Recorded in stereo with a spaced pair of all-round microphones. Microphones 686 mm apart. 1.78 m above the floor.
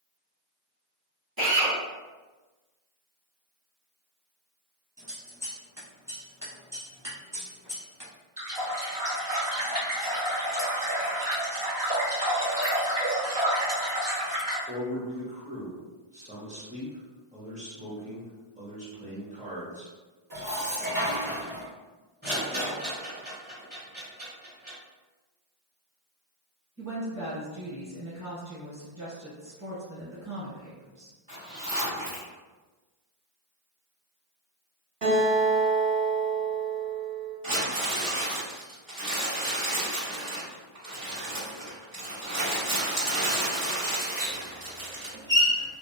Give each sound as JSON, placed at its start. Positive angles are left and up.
{"t": 1.4, "sound": "a drill", "side_deg": -30, "distance_m": 1.3}
{"t": 5.0, "sound": "scissors", "side_deg": -5, "distance_m": 0.9}
{"t": 8.4, "sound": "a running tap", "side_deg": -10, "distance_m": 1.4}
{"t": 14.7, "sound": "a man speaking", "side_deg": -10, "distance_m": 1.0}
{"t": 20.3, "sound": "dishes clattering", "side_deg": -30, "distance_m": 1.7}
{"t": 22.2, "sound": "a rattle", "side_deg": -15, "distance_m": 1.4}
{"t": 26.8, "sound": "a woman speaking", "side_deg": -25, "distance_m": 1.2}
{"t": 31.3, "sound": "a zipper", "side_deg": -35, "distance_m": 1.8}
{"t": 35.0, "sound": "a guitar", "side_deg": -50, "distance_m": 1.9}
{"t": 37.4, "sound": "crumpling", "side_deg": -45, "distance_m": 1.4}
{"t": 44.2, "sound": "a squeak", "side_deg": -30, "distance_m": 0.8}